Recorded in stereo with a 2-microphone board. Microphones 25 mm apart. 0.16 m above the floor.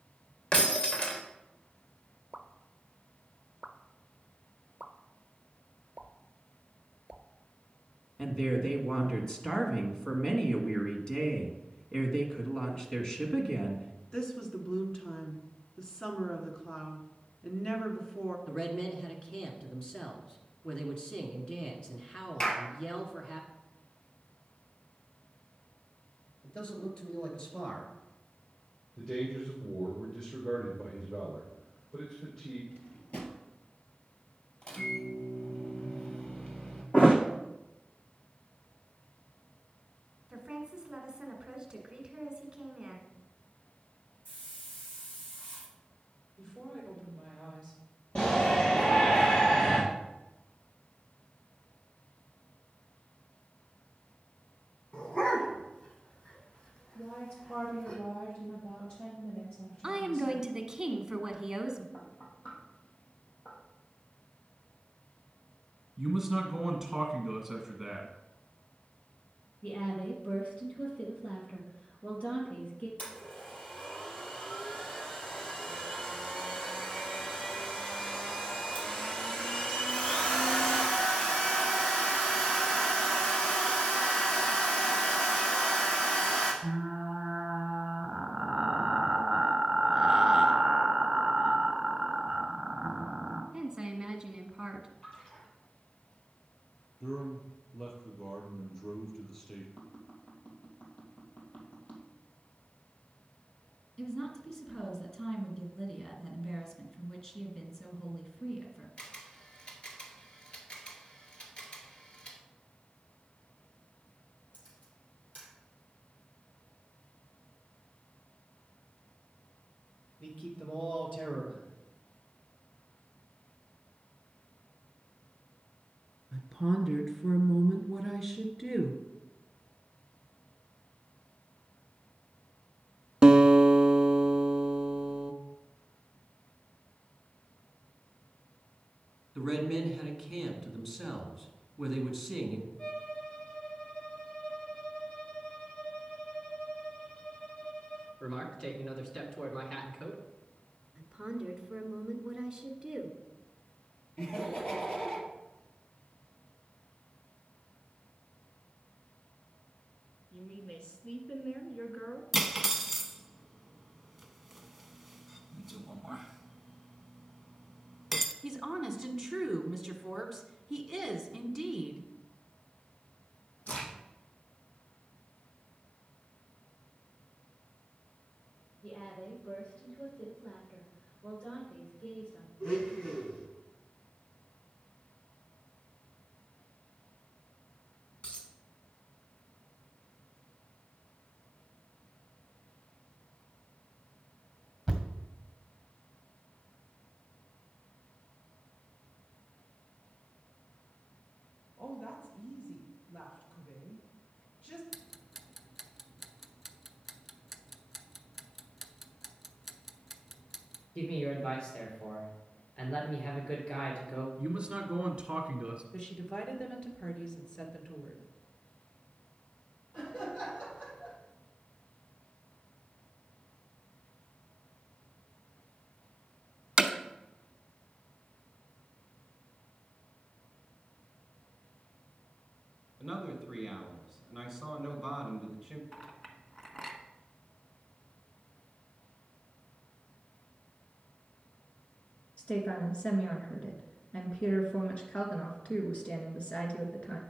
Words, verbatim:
And there they wandered starving for many a weary day, ere they could launch their ship again. This was the bloom time, the summer of the cloud, and never before. The red men had a camp to themselves, where they would sing and dance and howl and yell for happy. It doesn't look to me like a spar. The dangers of war were disregarded by his valor, but its fatigue. Sir Francis Levison approached to greet her as he came in. Before I opened my eyes, White's party arrived in about ten minutes after. I am going to the king for what he owes me. You must not go on talking to us after that. The Abbe burst into a fit of laughter, while Dante's giggled. Hence, I imagine in part. Durham left the garden and drove to the stable. It was not to be supposed that time would give Lydia that embarrassment from which she had been so wholly free at first. We keep them all terror. I pondered for a moment what I should do. The red men had a camp to themselves, where they would sing. Remark, taking another step toward my hat and coat. I pondered for a moment what I should do. You mean they sleep in there, your girl? Me too, one more. He's honest and true, Mister Forbes. He is, indeed. The Abbe burst into a fit of laughter, while Dante's gazed on him. Oh, that's easy, laughed Cobain. Just... Give me your advice, therefore, and let me have a good guide to go. You must not go on talking to us. So she divided them into parties and set them to work. Another three hours, and I saw no bottom to the chimney. Stefan and Semyon heard it, and Peter Fomitch Kalganov, too, was standing beside you at the time.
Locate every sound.
0.5 s breaking glass: 50° left (ahead or behind), 2.5 m
2.3 s a pop: 55° right (ahead or behind), 0.6 m
8.2 s a woman speaking: 30° left (ahead or behind), 1.6 m
14.1 s a woman speaking: 30° left (ahead or behind), 1.6 m
18.5 s a man speaking: 35° left (ahead or behind), 1.8 m
22.4 s a clap: 30° left (ahead or behind), 2.5 m
26.4 s a man speaking: 40° left (ahead or behind), 2.5 m
29.0 s a man speaking: 35° left (ahead or behind), 3 m
32.7 s a drawer: 70° left (ahead or behind), 1.5 m
34.6 s a microwave: 40° left (ahead or behind), 3 m
36.9 s a thud: 50° left (ahead or behind), 1.7 m
40.3 s a woman speaking: 30° right (ahead or behind), 1.8 m
44.2 s a hiss: 55° left (ahead or behind), 4.5 m
46.4 s a woman speaking: 40° left (ahead or behind), 4.5 m
48.1 s a shout: 60° left (ahead or behind), 4 m
54.9 s a dog barking: 45° left (ahead or behind), 3.5 m
57.0 s a woman speaking: 65° left (ahead or behind), 4.5 m
59.8 s a woman speaking: 25° right (ahead or behind), 1.1 m
61.9 s knocking: 75° left (ahead or behind), 4 m
66.0 s a man speaking: 5° right (ahead or behind), 1.7 m
69.6 s a woman speaking: 70° left (ahead or behind), 3.5 m
73.0 s a blender: 70° left (ahead or behind), 5 m
79.9 s a drill: 80° left, 5 m
86.6 s frying: 20° right (ahead or behind), 1.7 m
93.5 s a woman speaking: 20° right (ahead or behind), 1.6 m
95.0 s a splash: 40° left (ahead or behind), 4.5 m
97.0 s a man speaking: 20° left (ahead or behind), 3.5 m
99.8 s tapping: 70° left (ahead or behind), 2.5 m
104.0 s a woman speaking: 20° left (ahead or behind), 2.5 m
109.0 s a camera shutter: 45° left (ahead or behind), 1.9 m
114.5 s a camera shutter: 60° left (ahead or behind), 4.5 m
120.2 s a man speaking: 70° left (ahead or behind), 3.5 m
126.3 s a woman speaking: 10° left (ahead or behind), 2 m
133.2 s a guitar: 30° right (ahead or behind), 0.6 m
139.3 s a man speaking: 5° left (ahead or behind), 1.8 m
142.8 s a violin: 45° left (ahead or behind), 1.7 m
148.2 s a man speaking: 35° left (ahead or behind), 2 m
150.9 s a woman speaking: 15° right (ahead or behind), 1.3 m
154.2 s laughter: 50° left (ahead or behind), 3.5 m
160.3 s a woman speaking: 40° left (ahead or behind), 1.5 m
162.3 s cutlery clinking: centre (ahead or behind), 0.7 m
168.4 s a woman speaking: 5° left (ahead or behind), 1.1 m
173.7 s a crack: 80° left, 3.5 m
178.8 s a woman speaking: 60° left (ahead or behind), 5 m
182.6 s a blender: 50° left (ahead or behind), 4 m
188.2 s a dropped coin: 50° left (ahead or behind), 4.5 m
194.9 s a thud: 15° left (ahead or behind), 1.7 m
201.8 s a woman speaking: 60° left (ahead or behind), 2.5 m
204.9 s ticking: centre (ahead or behind), 0.6 m
210.9 s a man speaking: 45° left (ahead or behind), 2.5 m
214.4 s a man speaking: 40° right (ahead or behind), 1.3 m
215.9 s a woman speaking: 40° left (ahead or behind), 2 m
219.9 s laughter: 65° left (ahead or behind), 4.5 m
226.8 s hammering: 30° right (ahead or behind), 0.8 m
233.0 s a man speaking: 5° left (ahead or behind), 1.7 m
235.9 s a clink: 20° left (ahead or behind), 1.1 m
242.4 s a woman speaking: 55° left (ahead or behind), 2.5 m